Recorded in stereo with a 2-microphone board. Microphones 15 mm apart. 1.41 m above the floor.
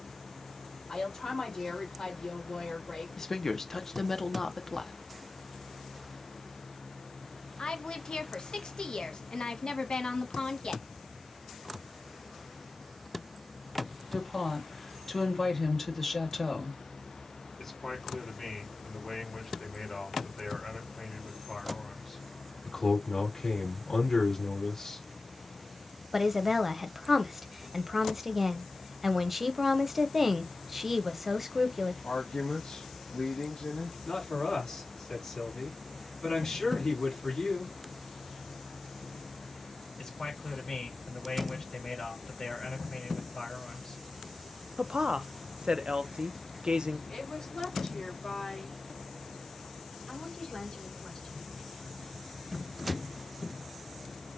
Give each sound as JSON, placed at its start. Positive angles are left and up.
{"t": 0.9, "sound": "a woman speaking", "side_deg": 40, "distance_m": 2.0}
{"t": 3.2, "sound": "a woman speaking", "side_deg": 25, "distance_m": 0.6}
{"t": 7.6, "sound": "a woman speaking", "side_deg": 60, "distance_m": 0.8}
{"t": 14.1, "sound": "a woman speaking", "side_deg": 10, "distance_m": 1.6}
{"t": 17.6, "sound": "a man speaking", "side_deg": 20, "distance_m": 1.7}
{"t": 22.6, "sound": "a man speaking", "side_deg": 35, "distance_m": 2.0}
{"t": 26.1, "sound": "a woman speaking", "side_deg": -10, "distance_m": 0.7}
{"t": 32.0, "sound": "a man speaking", "side_deg": 65, "distance_m": 0.9}
{"t": 34.0, "sound": "a man speaking", "side_deg": 50, "distance_m": 3.0}
{"t": 40.0, "sound": "a man speaking", "side_deg": 30, "distance_m": 3.5}
{"t": 44.8, "sound": "a woman speaking", "side_deg": -70, "distance_m": 0.5}
{"t": 47.1, "sound": "a woman speaking", "side_deg": 40, "distance_m": 3.0}
{"t": 50.1, "sound": "a woman speaking", "side_deg": 45, "distance_m": 3.5}